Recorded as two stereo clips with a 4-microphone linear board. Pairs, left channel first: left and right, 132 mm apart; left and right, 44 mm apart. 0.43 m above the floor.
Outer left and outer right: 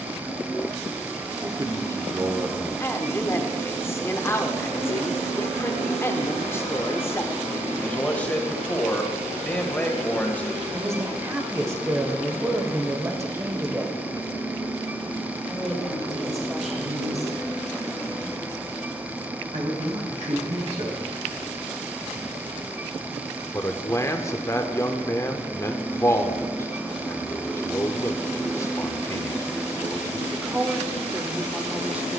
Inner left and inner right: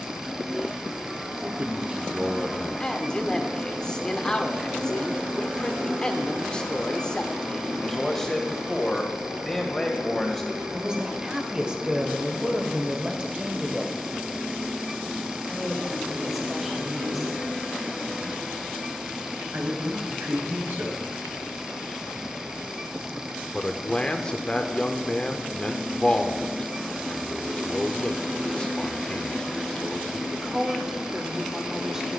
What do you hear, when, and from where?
1.4 s a man speaking: 25° right (ahead or behind), 0.9 m
2.8 s a man speaking: 20° left (ahead or behind), 0.8 m
7.8 s a man speaking: 10° left (ahead or behind), 1.8 m
10.7 s a man speaking: 20° right (ahead or behind), 1.3 m
15.5 s a woman speaking: 15° right (ahead or behind), 2.5 m
19.5 s a man speaking: 70° right (ahead or behind), 2.5 m
23.5 s a man speaking: 25° left (ahead or behind), 0.7 m
30.3 s a woman speaking: 10° right (ahead or behind), 0.8 m